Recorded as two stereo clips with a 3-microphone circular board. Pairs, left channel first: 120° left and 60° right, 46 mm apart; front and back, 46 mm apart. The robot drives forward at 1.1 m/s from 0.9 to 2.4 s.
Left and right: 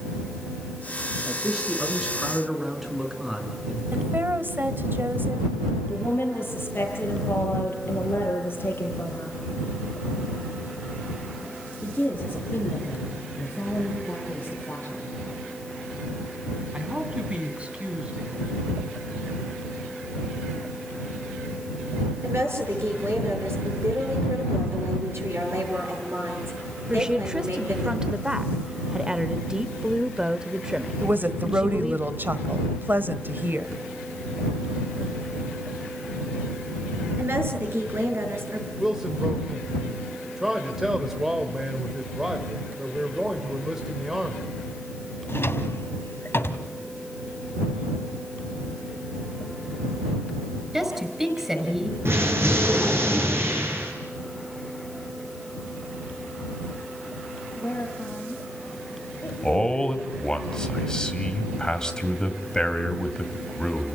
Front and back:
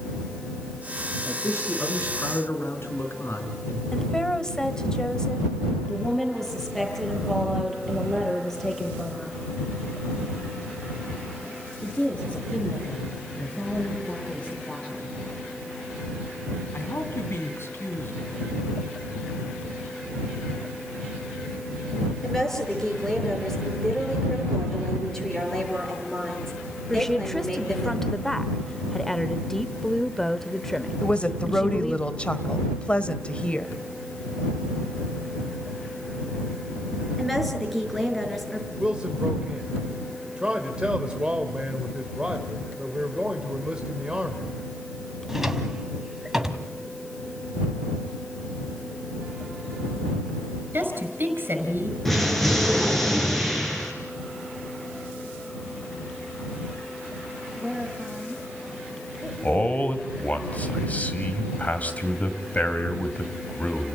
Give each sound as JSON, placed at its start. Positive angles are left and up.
{"t": 1.2, "sound": "a man speaking", "azimuth_deg": 15, "distance_m": 5.0}
{"t": 3.9, "sound": "a woman speaking", "azimuth_deg": -70, "distance_m": 1.4}
{"t": 5.9, "sound": "a woman speaking", "azimuth_deg": 85, "distance_m": 8.0}
{"t": 11.8, "sound": "a woman speaking", "azimuth_deg": 60, "distance_m": 8.5}
{"t": 16.7, "sound": "a man speaking", "azimuth_deg": 0, "distance_m": 3.0}
{"t": 22.2, "sound": "a woman speaking", "azimuth_deg": -80, "distance_m": 7.5}
{"t": 26.9, "sound": "a woman speaking", "azimuth_deg": -60, "distance_m": 0.8}
{"t": 31.0, "sound": "a woman speaking", "azimuth_deg": -55, "distance_m": 1.3}
{"t": 37.2, "sound": "a woman speaking", "azimuth_deg": -90, "distance_m": 5.0}
{"t": 38.8, "sound": "a man speaking", "azimuth_deg": -130, "distance_m": 1.5}
{"t": 45.3, "sound": "a drawer", "azimuth_deg": 100, "distance_m": 1.6}
{"t": 50.7, "sound": "a woman speaking", "azimuth_deg": -140, "distance_m": 5.5}
{"t": 52.0, "sound": "an explosion", "azimuth_deg": -85, "distance_m": 5.5}
{"t": 57.6, "sound": "a woman speaking", "azimuth_deg": 95, "distance_m": 2.5}
{"t": 59.4, "sound": "a man speaking", "azimuth_deg": 45, "distance_m": 2.5}